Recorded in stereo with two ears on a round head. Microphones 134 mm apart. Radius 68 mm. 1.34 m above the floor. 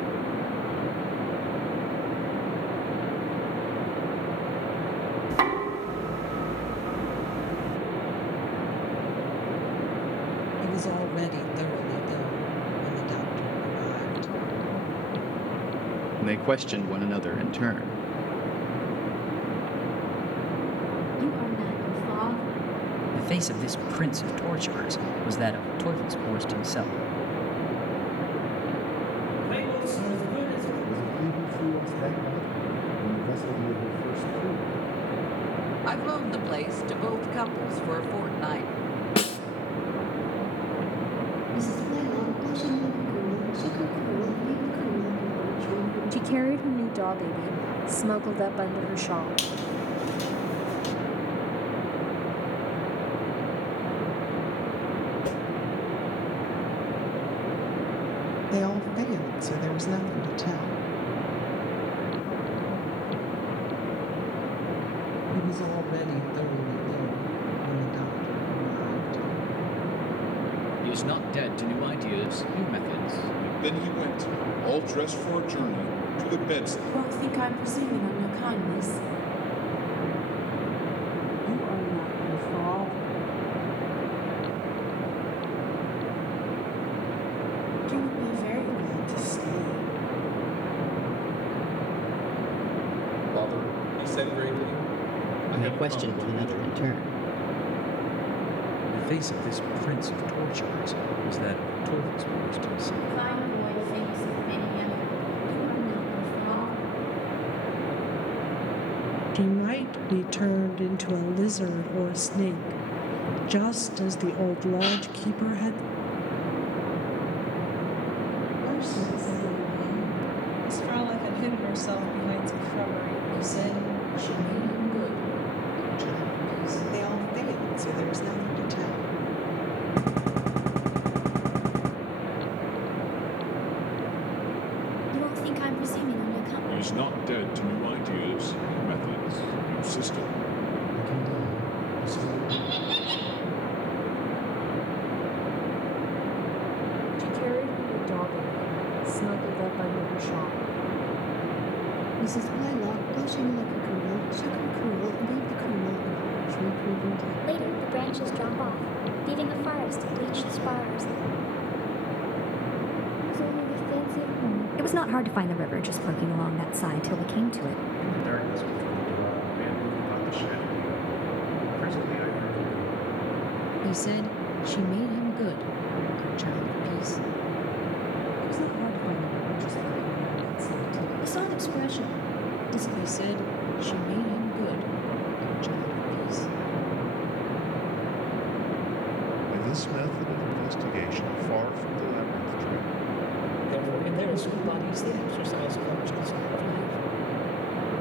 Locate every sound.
5.3 s knocking: 20° right (ahead or behind), 1.1 m
10.6 s a woman speaking: 45° left (ahead or behind), 1.2 m
16.2 s a man speaking: 5° right (ahead or behind), 0.8 m
21.2 s a woman speaking: 5° left (ahead or behind), 2.5 m
23.1 s a man speaking: 5° right (ahead or behind), 1.4 m
29.3 s a man speaking: 55° left (ahead or behind), 6 m
30.9 s a man speaking: 55° left (ahead or behind), 1.2 m
35.9 s a woman speaking: centre (ahead or behind), 2.0 m
39.2 s a snare drum: 40° left (ahead or behind), 0.8 m
41.5 s a woman speaking: centre (ahead or behind), 4.5 m
46.1 s a woman speaking: 20° right (ahead or behind), 0.6 m
49.4 s a squeak: 50° left (ahead or behind), 1.0 m
55.2 s a whoosh: 55° left (ahead or behind), 0.8 m
58.5 s a woman speaking: 25° left (ahead or behind), 1.5 m
65.3 s a woman speaking: 75° left (ahead or behind), 1.6 m
70.8 s a man speaking: 65° left (ahead or behind), 1.2 m
73.6 s a man speaking: 55° left (ahead or behind), 2.0 m
76.9 s a woman speaking: 20° right (ahead or behind), 1.8 m
81.5 s a woman speaking: 15° left (ahead or behind), 1.2 m
87.9 s a woman speaking: 10° left (ahead or behind), 3.5 m
93.3 s a man speaking: 20° right (ahead or behind), 2.5 m
95.6 s a man speaking: 30° right (ahead or behind), 0.7 m
98.9 s a man speaking: 70° left (ahead or behind), 1.2 m
103.0 s a woman speaking: 55° left (ahead or behind), 8 m
105.5 s a woman speaking: 50° left (ahead or behind), 6 m
109.3 s a woman speaking: 50° left (ahead or behind), 0.9 m
114.8 s a gasp: 50° left (ahead or behind), 1.0 m
118.6 s a woman speaking: 60° left (ahead or behind), 5.5 m
120.6 s a woman speaking: 30° right (ahead or behind), 2.5 m
123.3 s a woman speaking: 15° left (ahead or behind), 6 m
126.9 s a woman speaking: 75° left (ahead or behind), 3 m
130.0 s a gunshot: 20° right (ahead or behind), 0.7 m
135.1 s a woman speaking: 45° left (ahead or behind), 1.7 m
136.7 s a man speaking: 65° left (ahead or behind), 1.5 m
140.9 s a man speaking: 25° right (ahead or behind), 4.5 m
142.5 s laughter: 15° right (ahead or behind), 1.1 m
147.2 s a woman speaking: 10° right (ahead or behind), 0.9 m
152.2 s a woman speaking: 20° left (ahead or behind), 1.4 m
157.5 s a woman speaking: 40° left (ahead or behind), 3.5 m
163.3 s a woman speaking: 40° left (ahead or behind), 0.8 m
164.8 s a woman speaking: 10° left (ahead or behind), 0.6 m
168.0 s a man speaking: 80° left, 8 m
173.8 s a woman speaking: 65° left (ahead or behind), 0.6 m
178.4 s a woman speaking: 60° left (ahead or behind), 1.1 m
181.2 s a woman speaking: 55° left (ahead or behind), 3 m
183.0 s a woman speaking: 50° left (ahead or behind), 1.4 m
189.5 s a man speaking: 50° right (ahead or behind), 1.1 m
193.7 s a man speaking: 60° left (ahead or behind), 4.5 m